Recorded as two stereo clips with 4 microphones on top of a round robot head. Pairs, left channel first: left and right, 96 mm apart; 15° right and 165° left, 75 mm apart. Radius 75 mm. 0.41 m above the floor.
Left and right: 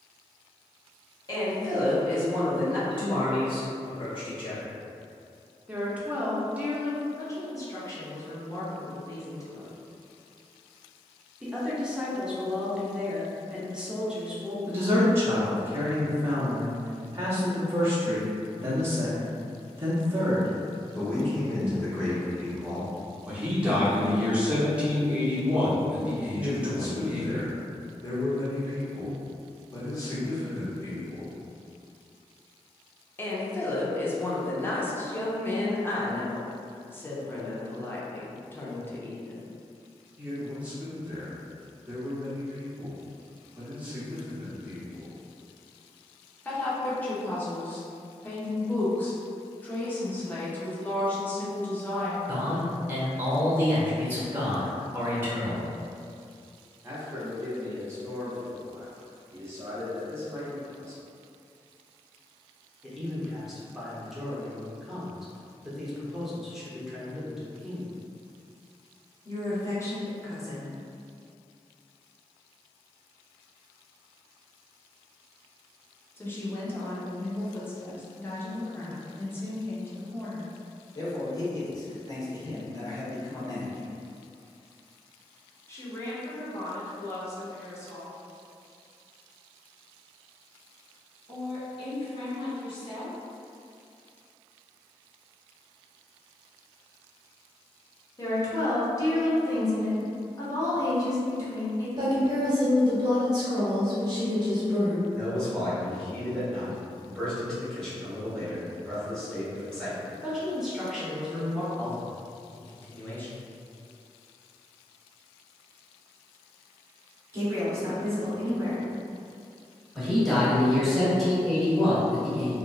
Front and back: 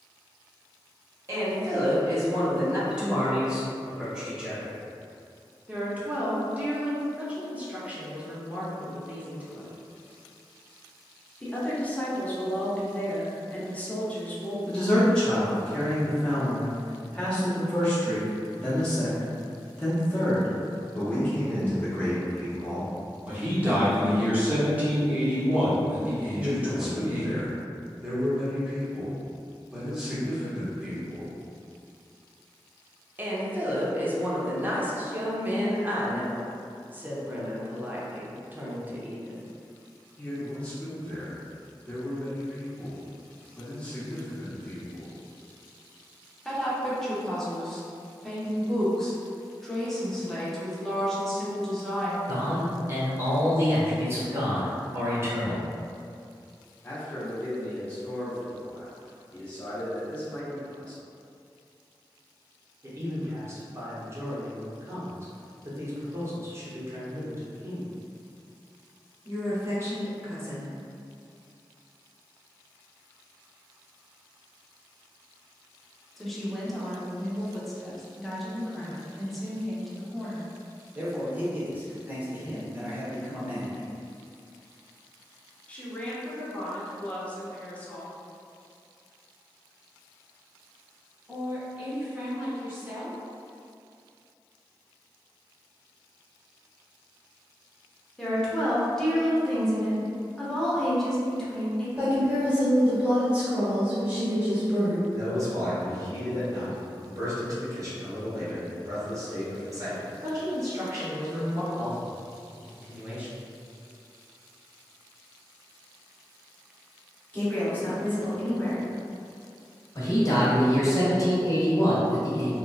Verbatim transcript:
And Philip is one of the two armies, approached each other. There are twelve dearly touching instructions remarkably pleasing to them. The other disciples will all be there, and the soldiers will... The deserted child carrying the fountain passed into the first street, then the second, then the third. But we came into the great repeat hall. But he died in the year seventeen eighty-one at the age of twenty-eight. There were many people, but insignificant people. And Philip is one of the nicest young men I know, said Brenda politely, turning to Ethan. He had once lived there. There were many people, but insignificant people. I like picture puzzles, painting books, tracing slates with large and simple design. God and all the attributes of God are eternal. After Olivia explored for a while, he decided that this might be possible. It even passed by a majority of the Commons that these proposals should be transmitted to the King. Your affectionate cousin. So she went on with nimble footsteps, dodging the crowd, and soon came to the corner. Therefore, it is thanks to him that I have become a man. She ran for her bonnet, gloves, and parasol. Or any friend like yourself? There are twelve dear little things in it, of all ages in between. By comparison with the blotted scrawls which she had just burned. That was far, and he heated at night, burst into the kitchen a little later in a breathless state of excitement. Such an instruction was remarkable. Continuation. Gabriel was not visible anywhere. But he died in the year seventeen eighty-one at the age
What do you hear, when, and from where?
1.3 s a woman speaking: 130° left, 1.8 m
2.9 s a man speaking: 90° left, 1.6 m
5.7 s a woman speaking: 150° right, 0.8 m
7.2 s a woman speaking: 110° left, 1.1 m
11.4 s a woman speaking: 25° right, 0.7 m
14.7 s a man speaking: 75° right, 0.9 m
20.9 s a man speaking: 45° left, 1.4 m
23.3 s a man speaking: 150° right, 1.1 m
26.3 s a man speaking: 90° left, 1.4 m
33.2 s a woman speaking: 130° left, 0.8 m
40.2 s a man speaking: 45° right, 1.2 m
46.5 s a woman speaking: 65° left, 0.8 m
52.3 s a man speaking: 155° right, 1.0 m
56.8 s a man speaking: 60° right, 0.9 m
62.8 s a man speaking: 175° right, 1.1 m
69.2 s a woman speaking: 135° left, 1.5 m
76.2 s a woman speaking: 75° left, 0.9 m
81.0 s a man speaking: 110° left, 1.2 m
85.7 s a woman speaking: 50° left, 1.1 m
91.3 s a woman speaking: 100° left, 2.0 m
98.2 s a woman speaking: 70° left, 1.3 m
102.0 s a woman speaking: 120° right, 1.0 m
105.1 s a man speaking: 170° left, 1.9 m
110.2 s a woman speaking: 175° right, 1.9 m
111.7 s a man speaking: 125° left, 1.0 m
117.3 s a woman speaking: 55° right, 1.4 m
120.0 s a man speaking: 5° left, 1.2 m